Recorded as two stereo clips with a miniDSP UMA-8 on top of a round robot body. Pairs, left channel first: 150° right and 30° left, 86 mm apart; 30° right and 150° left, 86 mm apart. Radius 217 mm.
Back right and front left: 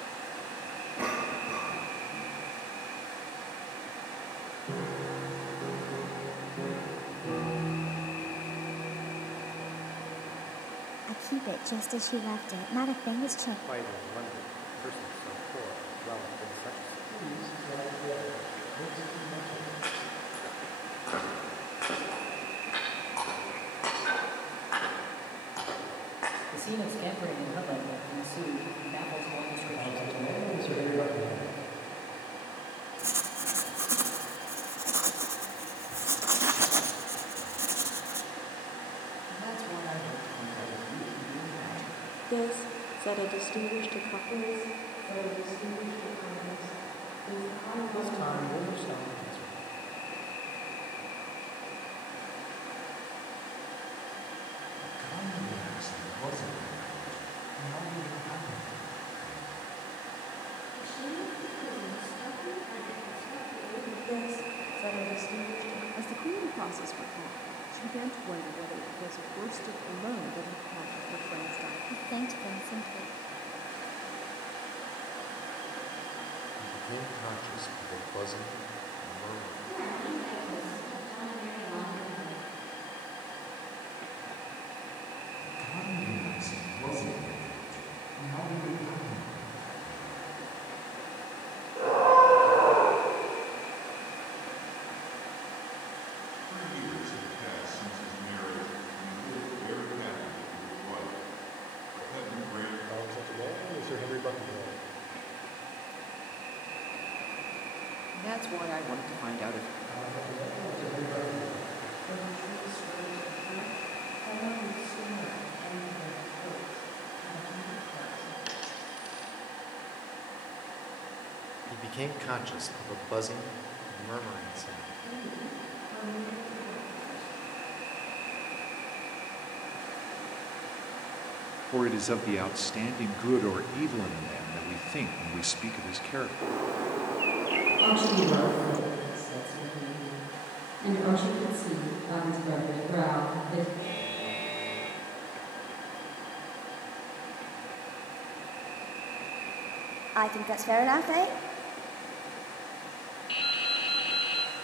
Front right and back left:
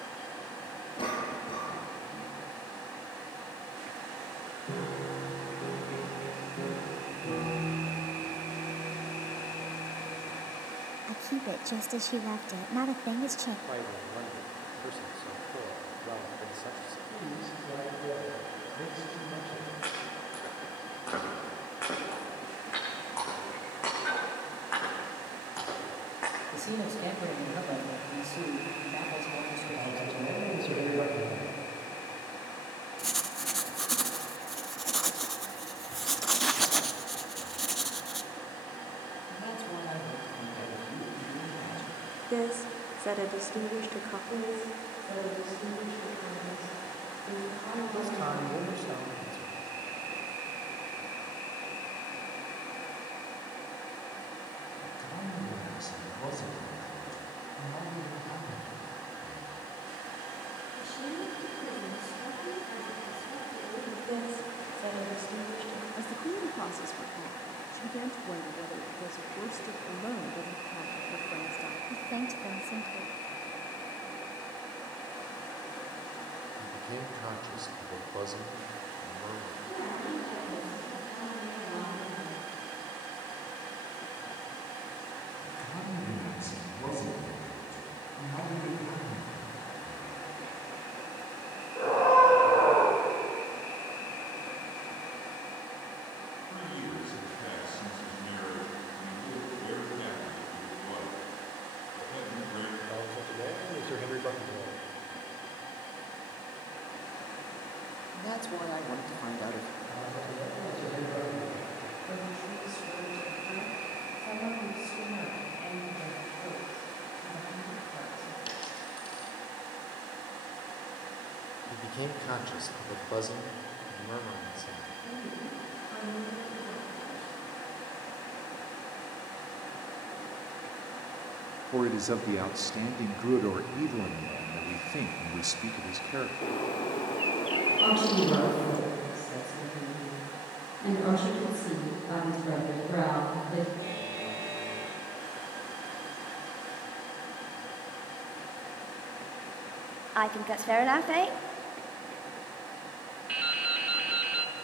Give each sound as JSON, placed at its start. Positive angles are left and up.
{"t": 1.0, "sound": "a cough", "azimuth_deg": -40, "distance_m": 6.0}
{"t": 4.7, "sound": "a piano", "azimuth_deg": -45, "distance_m": 6.0}
{"t": 11.1, "sound": "a woman speaking", "azimuth_deg": 175, "distance_m": 0.9}
{"t": 13.7, "sound": "a man speaking", "azimuth_deg": 140, "distance_m": 1.9}
{"t": 17.1, "sound": "a man speaking", "azimuth_deg": -125, "distance_m": 6.5}
{"t": 19.8, "sound": "chopping", "azimuth_deg": -90, "distance_m": 9.0}
{"t": 26.5, "sound": "a man speaking", "azimuth_deg": 95, "distance_m": 3.5}
{"t": 29.7, "sound": "a man speaking", "azimuth_deg": 180, "distance_m": 5.5}
{"t": 33.0, "sound": "writing", "azimuth_deg": 55, "distance_m": 1.6}
{"t": 39.3, "sound": "a man speaking", "azimuth_deg": -20, "distance_m": 3.5}
{"t": 42.3, "sound": "a woman speaking", "azimuth_deg": -150, "distance_m": 1.4}
{"t": 44.3, "sound": "a woman speaking", "azimuth_deg": 175, "distance_m": 3.5}
{"t": 47.9, "sound": "a man speaking", "azimuth_deg": -170, "distance_m": 2.5}
{"t": 54.8, "sound": "a man speaking", "azimuth_deg": -70, "distance_m": 3.5}
{"t": 60.8, "sound": "a woman speaking", "azimuth_deg": -85, "distance_m": 8.5}
{"t": 64.1, "sound": "a woman speaking", "azimuth_deg": 155, "distance_m": 3.5}
{"t": 66.0, "sound": "a woman speaking", "azimuth_deg": 5, "distance_m": 1.4}
{"t": 71.9, "sound": "a woman speaking", "azimuth_deg": -165, "distance_m": 1.1}
{"t": 76.6, "sound": "a man speaking", "azimuth_deg": -175, "distance_m": 2.5}
{"t": 79.7, "sound": "a woman speaking", "azimuth_deg": -55, "distance_m": 5.5}
{"t": 85.4, "sound": "a man speaking", "azimuth_deg": -95, "distance_m": 6.0}
{"t": 91.8, "sound": "a scream", "azimuth_deg": 20, "distance_m": 8.0}
{"t": 96.5, "sound": "a man speaking", "azimuth_deg": -20, "distance_m": 5.5}
{"t": 102.8, "sound": "a man speaking", "azimuth_deg": 80, "distance_m": 2.5}
{"t": 108.1, "sound": "a man speaking", "azimuth_deg": -45, "distance_m": 1.8}
{"t": 109.8, "sound": "a man speaking", "azimuth_deg": -35, "distance_m": 6.0}
{"t": 112.1, "sound": "a woman speaking", "azimuth_deg": -120, "distance_m": 3.0}
{"t": 118.5, "sound": "a dropped coin", "azimuth_deg": -50, "distance_m": 4.0}
{"t": 121.7, "sound": "a man speaking", "azimuth_deg": -60, "distance_m": 2.0}
{"t": 125.0, "sound": "a woman speaking", "azimuth_deg": 35, "distance_m": 8.0}
{"t": 131.7, "sound": "a man speaking", "azimuth_deg": 125, "distance_m": 1.4}
{"t": 136.4, "sound": "a bird", "azimuth_deg": -30, "distance_m": 1.1}
{"t": 137.8, "sound": "a woman speaking", "azimuth_deg": 15, "distance_m": 8.5}
{"t": 143.8, "sound": "a buzzer", "azimuth_deg": -85, "distance_m": 5.5}
{"t": 150.2, "sound": "a woman speaking", "azimuth_deg": 75, "distance_m": 1.3}
{"t": 153.3, "sound": "dripping", "azimuth_deg": -135, "distance_m": 1.3}